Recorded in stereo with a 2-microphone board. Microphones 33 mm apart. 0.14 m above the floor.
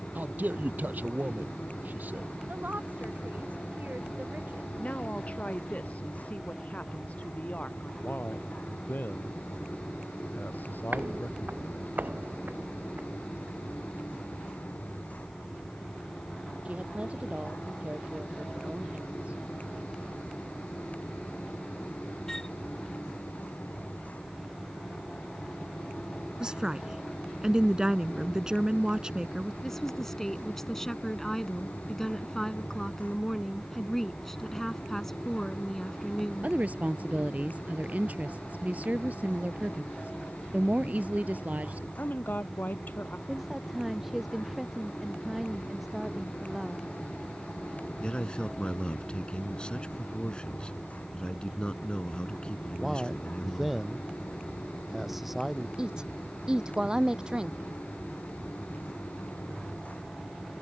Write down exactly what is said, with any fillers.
How dare you touch a woman, she said. The lobster thief fears the riches. Now I'll try this and see what happens to the ark. Why, then, perhaps if I would recommend. She had planted it all and cared for it with her own hands. It was Friday, and in the dining room the German watchmaker was... This was the state which the shepherd idol, begun at five o'clock in the morning, had reached at half past four in the afternoon. Other responsibilities, other interests, may serve a similar purpose, though more easily dislodged. Ermengarde wiped her up. Since that time she has been fretting and pining and starving for love. Yet I felt my love taking such proportions that I did not know how to keep it a mystery any longer. Then, as society... Eat. Eat while I make drink.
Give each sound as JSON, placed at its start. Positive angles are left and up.
{"t": 0.1, "sound": "a man speaking", "side_deg": -60}
{"t": 2.5, "sound": "a woman speaking", "side_deg": -65}
{"t": 4.8, "sound": "a woman speaking", "side_deg": 50}
{"t": 8.0, "sound": "a man speaking", "side_deg": 70}
{"t": 10.9, "sound": "footsteps", "side_deg": -75}
{"t": 16.6, "sound": "a woman speaking", "side_deg": -45}
{"t": 22.3, "sound": "a flute", "side_deg": 15}
{"t": 26.4, "sound": "a woman speaking", "side_deg": -25}
{"t": 29.6, "sound": "a woman speaking", "side_deg": 10}
{"t": 36.4, "sound": "a woman speaking", "side_deg": -50}
{"t": 42.0, "sound": "a woman speaking", "side_deg": 70}
{"t": 43.3, "sound": "a woman speaking", "side_deg": -5}
{"t": 48.0, "sound": "a man speaking", "side_deg": 30}
{"t": 52.8, "sound": "a man speaking", "side_deg": -5}
{"t": 55.8, "sound": "a woman speaking", "side_deg": -25}